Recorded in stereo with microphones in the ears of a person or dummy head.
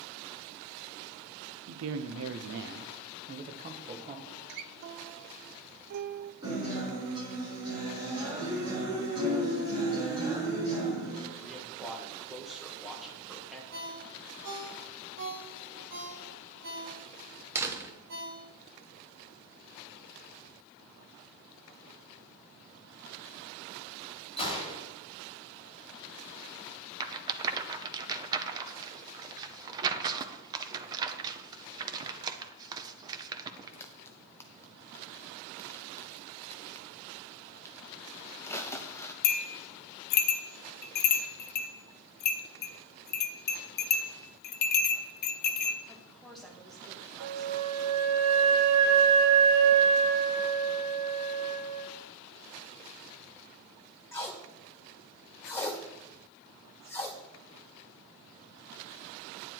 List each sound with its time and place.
1.7 s a man speaking: 70° right (ahead or behind), 0.9 m; by 4.2 s 40° right (ahead or behind), 1.8 m
4.3 s a guitar: 60° right (ahead or behind), 0.6 m
6.4 s a guitar: 20° right (ahead or behind), 5.5 m
11.4 s a man speaking: 5° left (ahead or behind), 2 m
13.7 s a ringtone: 60° right (ahead or behind), 3 m
17.6 s a door slam: 15° right (ahead or behind), 0.8 m
24.4 s a gunshot: 35° left (ahead or behind), 2.5 m
27.0 s a rattle: 25° right (ahead or behind), 0.8 m
33.7 s a crack: 20° left (ahead or behind), 0.8 m
39.2 s a bell: 55° left (ahead or behind), 0.6 m
45.9 s a woman speaking: 5° left (ahead or behind), 1.8 m
47.2 s a flute: 60° right (ahead or behind), 1.1 m
54.1 s tape being pulled: 10° left (ahead or behind), 1.8 m